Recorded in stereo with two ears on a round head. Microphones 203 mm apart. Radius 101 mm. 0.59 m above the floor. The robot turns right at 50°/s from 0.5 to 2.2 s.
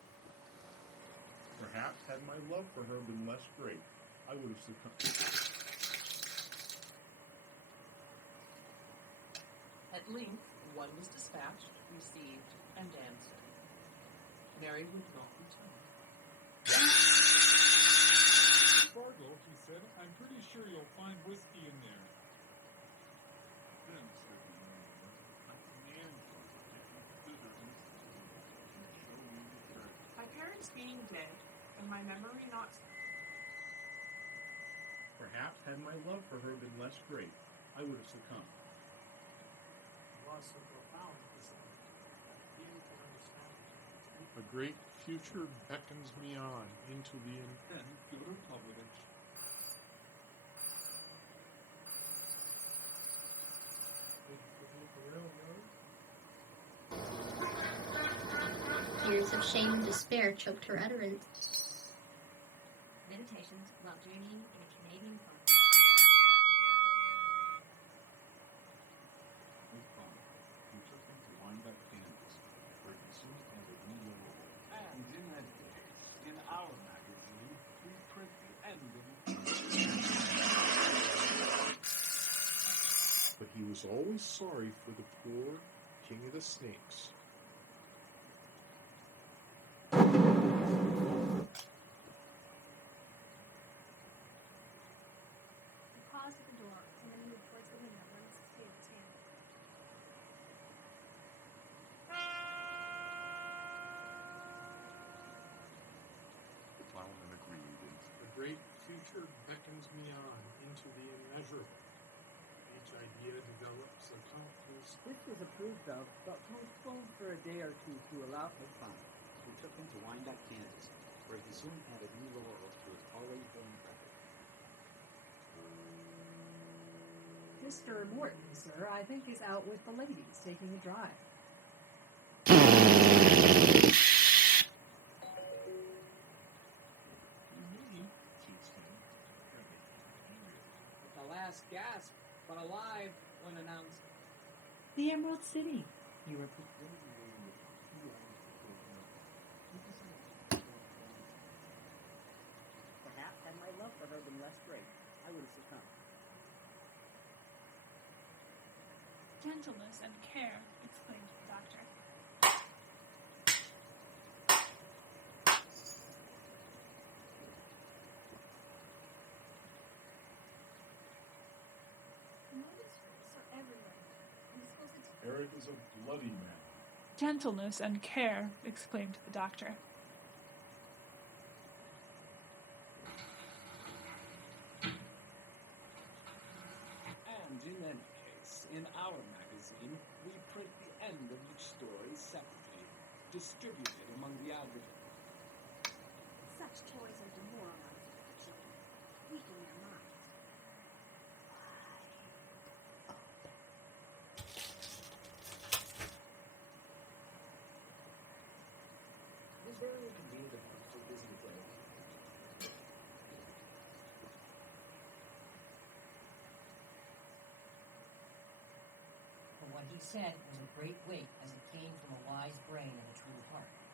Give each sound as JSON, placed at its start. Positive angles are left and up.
{"t": 1.6, "sound": "a man speaking", "azimuth_deg": -80, "distance_m": 1.1}
{"t": 5.0, "sound": "crumpling", "side_deg": -50, "distance_m": 3.0}
{"t": 9.9, "sound": "a woman speaking", "side_deg": -25, "distance_m": 2.5}
{"t": 16.6, "sound": "a drill", "side_deg": 60, "distance_m": 1.9}
{"t": 18.9, "sound": "a man speaking", "side_deg": 30, "distance_m": 1.2}
{"t": 23.9, "sound": "a man speaking", "side_deg": -40, "distance_m": 3.0}
{"t": 30.2, "sound": "a woman speaking", "side_deg": -15, "distance_m": 3.0}
{"t": 32.9, "sound": "a flute", "side_deg": 30, "distance_m": 0.7}
{"t": 35.2, "sound": "a man speaking", "side_deg": -45, "distance_m": 2.5}
{"t": 40.1, "sound": "a man speaking", "side_deg": -15, "distance_m": 2.5}
{"t": 44.3, "sound": "a man speaking", "side_deg": 5, "distance_m": 0.6}
{"t": 47.7, "sound": "a man speaking", "side_deg": 20, "distance_m": 1.4}
{"t": 49.4, "sound": "a doorbell", "side_deg": 5, "distance_m": 1.5}
{"t": 54.3, "sound": "a man speaking", "side_deg": -45, "distance_m": 3.0}
{"t": 56.9, "sound": "a bird", "side_deg": 20, "distance_m": 1.7}
{"t": 59.0, "sound": "a woman speaking", "side_deg": -50, "distance_m": 2.5}
{"t": 61.3, "sound": "a chime", "side_deg": -5, "distance_m": 1.2}
{"t": 63.0, "sound": "a woman speaking", "side_deg": -45, "distance_m": 3.0}
{"t": 65.5, "sound": "a bell", "side_deg": -55, "distance_m": 0.6}
{"t": 69.7, "sound": "a man speaking", "side_deg": -10, "distance_m": 2.5}
{"t": 74.7, "sound": "a man speaking", "side_deg": -5, "distance_m": 1.6}
{"t": 79.3, "sound": "a toilet flushing", "side_deg": -35, "distance_m": 3.0}
{"t": 81.8, "sound": "an alarm clock", "side_deg": 75, "distance_m": 2.0}
{"t": 83.4, "sound": "a man speaking", "side_deg": -30, "distance_m": 0.9}
{"t": 89.9, "sound": "a door slam", "side_deg": 0, "distance_m": 0.9}
{"t": 91.5, "sound": "a camera shutter", "side_deg": -10, "distance_m": 3.5}
{"t": 96.0, "sound": "a woman speaking", "side_deg": 15, "distance_m": 1.3}
{"t": 102.1, "sound": "a trumpet", "side_deg": 0, "distance_m": 2.5}
{"t": 106.8, "sound": "a man speaking", "side_deg": 5, "distance_m": 0.7}
{"t": 108.2, "sound": "a man speaking", "side_deg": 50, "distance_m": 1.6}
{"t": 115.0, "sound": "a man speaking", "side_deg": -5, "distance_m": 0.8}
{"t": 118.6, "sound": "a man speaking", "side_deg": -15, "distance_m": 1.0}
{"t": 125.5, "sound": "a piano", "side_deg": 5, "distance_m": 2.5}
{"t": 127.6, "sound": "a woman speaking", "side_deg": 10, "distance_m": 1.2}
{"t": 132.5, "sound": "a drill", "side_deg": -40, "distance_m": 0.5}
{"t": 135.2, "sound": "a ringtone", "side_deg": 45, "distance_m": 0.6}
{"t": 137.5, "sound": "a man speaking", "side_deg": -40, "distance_m": 2.5}
{"t": 141.0, "sound": "a woman speaking", "side_deg": 0, "distance_m": 1.1}
{"t": 145.0, "sound": "a woman speaking", "side_deg": 30, "distance_m": 0.6}
{"t": 146.7, "sound": "a man speaking", "side_deg": -30, "distance_m": 3.0}
{"t": 150.5, "sound": "a thud", "side_deg": -50, "distance_m": 1.7}
{"t": 153.0, "sound": "a man speaking", "side_deg": 15, "distance_m": 0.8}
{"t": 159.4, "sound": "a woman speaking", "side_deg": -50, "distance_m": 1.1}
{"t": 162.4, "sound": "a clap", "side_deg": -20, "distance_m": 1.2}
{"t": 165.7, "sound": "a chime", "side_deg": -25, "distance_m": 2.5}
{"t": 172.5, "sound": "a woman speaking", "side_deg": -15, "distance_m": 3.0}
{"t": 175.2, "sound": "a man speaking", "side_deg": -25, "distance_m": 2.5}
{"t": 177.2, "sound": "a woman speaking", "side_deg": 0, "distance_m": 0.6}
{"t": 183.1, "sound": "a sliding door", "side_deg": -45, "distance_m": 2.5}
{"t": 187.2, "sound": "a man speaking", "side_deg": 30, "distance_m": 0.9}
{"t": 193.8, "sound": "tapping", "side_deg": 0, "distance_m": 0.9}
{"t": 196.5, "sound": "a woman speaking", "side_deg": -5, "distance_m": 1.8}
{"t": 201.4, "sound": "whispering", "side_deg": 15, "distance_m": 0.6}
{"t": 204.4, "sound": "sawing", "side_deg": 0, "distance_m": 2.0}
{"t": 209.6, "sound": "a man speaking", "side_deg": -25, "distance_m": 3.0}
{"t": 212.6, "sound": "dishes clattering", "side_deg": 60, "distance_m": 1.7}
{"t": 219.6, "sound": "a man speaking", "side_deg": -35, "distance_m": 3.5}